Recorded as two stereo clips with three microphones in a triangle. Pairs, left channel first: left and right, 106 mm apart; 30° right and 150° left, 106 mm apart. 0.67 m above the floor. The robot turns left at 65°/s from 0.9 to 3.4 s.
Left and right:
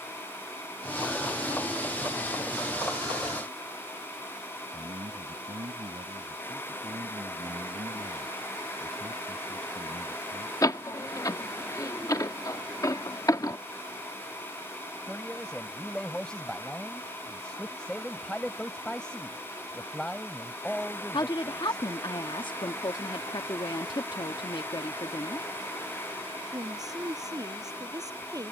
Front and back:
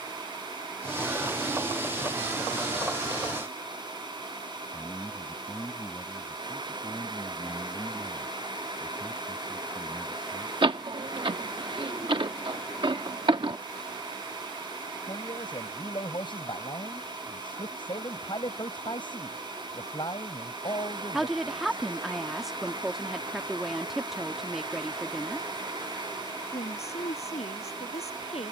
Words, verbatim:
And Yule horses by land, and swift-sailing pilot boats by sea, were flying in all directions. How did it happen, I asked, when Colton had crept away on tiptoe to make ready for dinner? When the sea sees that this pace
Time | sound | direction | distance
4.7 | a man speaking | 95° right | ?
10.6 | a door slam | 135° left | ?
15.1 | a man speaking | 10° left | ?
21.1 | a woman speaking | 60° left | ?
26.5 | a woman speaking | 35° right | ?